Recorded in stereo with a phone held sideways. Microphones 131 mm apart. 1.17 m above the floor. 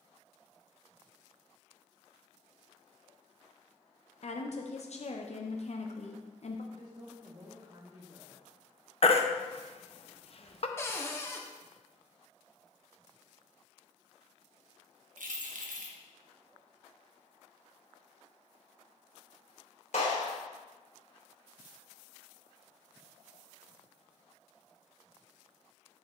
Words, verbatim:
Adam took his chair again mechanically, and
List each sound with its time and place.
4.2 s a woman speaking: 55° left (ahead or behind), 0.6 m
6.7 s a woman speaking: 30° right (ahead or behind), 1.1 m
9.0 s a baby crying: 50° left (ahead or behind), 0.6 m
10.8 s a cupboard door: 20° left (ahead or behind), 0.8 m
15.2 s keys jangling: 85° right, 1.1 m
19.9 s a clap: 60° left (ahead or behind), 3.5 m